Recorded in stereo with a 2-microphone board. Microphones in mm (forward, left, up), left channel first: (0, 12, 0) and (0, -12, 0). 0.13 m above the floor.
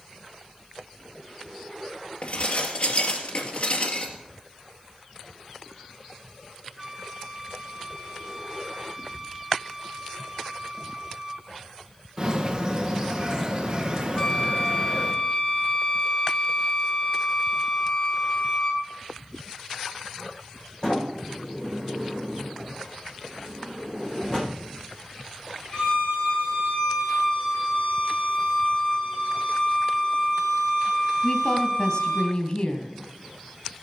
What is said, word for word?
We thought it best to bring you here.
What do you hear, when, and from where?
2.2 s dishes clattering: 60° left (ahead or behind), 2 m
6.8 s a flute: 15° right (ahead or behind), 1.7 m
12.2 s a bird: 5° right (ahead or behind), 4 m
14.1 s a flute: 45° left (ahead or behind), 2.5 m
20.8 s a sliding door: 35° left (ahead or behind), 9.5 m
25.7 s a violin: 35° left (ahead or behind), 3.5 m
31.2 s a woman speaking: 50° left (ahead or behind), 2.5 m